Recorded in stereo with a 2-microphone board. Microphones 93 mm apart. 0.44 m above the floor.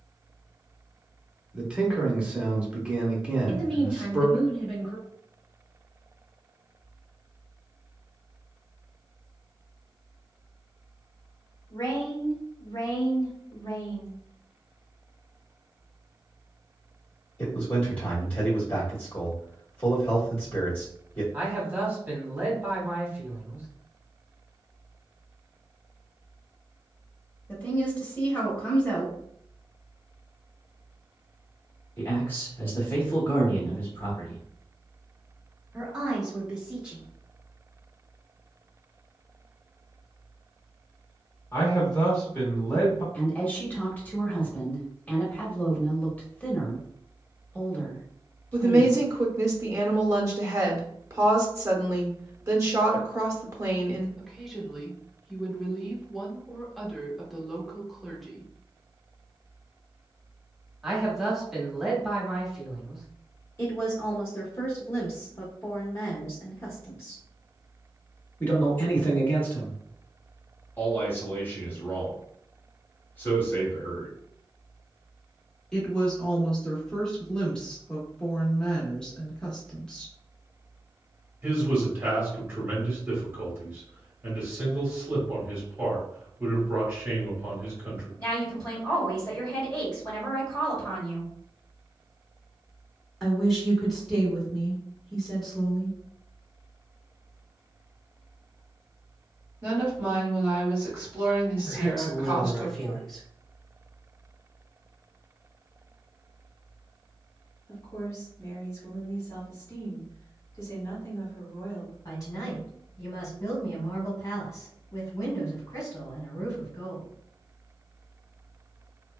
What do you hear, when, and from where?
1.5 s a man speaking: 10° right (ahead or behind), 0.7 m
3.5 s a woman speaking: 5° left (ahead or behind), 1.2 m
11.7 s a woman speaking: 45° left (ahead or behind), 1.0 m
17.4 s a man speaking: 20° left (ahead or behind), 1.3 m
21.3 s a man speaking: 20° right (ahead or behind), 1.0 m
27.5 s a woman speaking: 20° left (ahead or behind), 1.1 m
32.0 s a man speaking: 25° left (ahead or behind), 1.0 m
35.7 s a woman speaking: 10° right (ahead or behind), 0.8 m
41.5 s a man speaking: 20° left (ahead or behind), 0.9 m
43.1 s a woman speaking: 15° left (ahead or behind), 0.9 m
48.5 s a woman speaking: 35° right (ahead or behind), 0.8 m
54.2 s a woman speaking: centre (ahead or behind), 0.7 m
60.8 s a man speaking: centre (ahead or behind), 0.9 m
63.6 s a woman speaking: 30° left (ahead or behind), 0.9 m
68.4 s a man speaking: 20° left (ahead or behind), 1.2 m
70.8 s a man speaking: 20° left (ahead or behind), 1.2 m
75.7 s a woman speaking: 10° left (ahead or behind), 0.7 m
81.4 s a man speaking: 20° right (ahead or behind), 1.4 m
88.2 s a woman speaking: 20° left (ahead or behind), 1.5 m
93.2 s a woman speaking: centre (ahead or behind), 1.6 m
99.6 s a woman speaking: 25° right (ahead or behind), 1.5 m
101.7 s a man speaking: centre (ahead or behind), 0.9 m
107.7 s a woman speaking: 35° left (ahead or behind), 1.5 m
112.0 s a woman speaking: 40° left (ahead or behind), 1.4 m